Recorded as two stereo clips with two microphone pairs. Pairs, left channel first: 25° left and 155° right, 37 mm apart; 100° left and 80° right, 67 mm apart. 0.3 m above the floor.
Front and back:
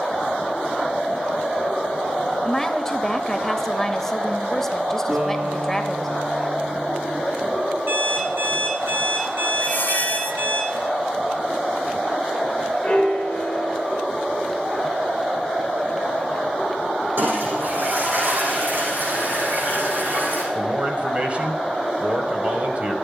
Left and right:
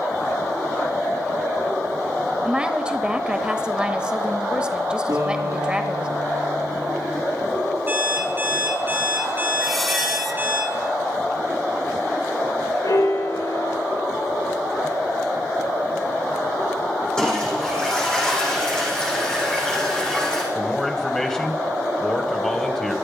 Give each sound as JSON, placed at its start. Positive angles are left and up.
{"t": 2.5, "sound": "a woman speaking", "azimuth_deg": -35, "distance_m": 1.0}
{"t": 5.1, "sound": "a guitar", "azimuth_deg": -110, "distance_m": 7.0}
{"t": 7.9, "sound": "an alarm clock", "azimuth_deg": -140, "distance_m": 3.5}
{"t": 9.6, "sound": "a squeak", "azimuth_deg": 10, "distance_m": 0.8}
{"t": 12.8, "sound": "a piano", "azimuth_deg": 85, "distance_m": 6.5}
{"t": 17.2, "sound": "a toilet flushing", "azimuth_deg": 180, "distance_m": 5.5}
{"t": 20.6, "sound": "a man speaking", "azimuth_deg": 180, "distance_m": 2.0}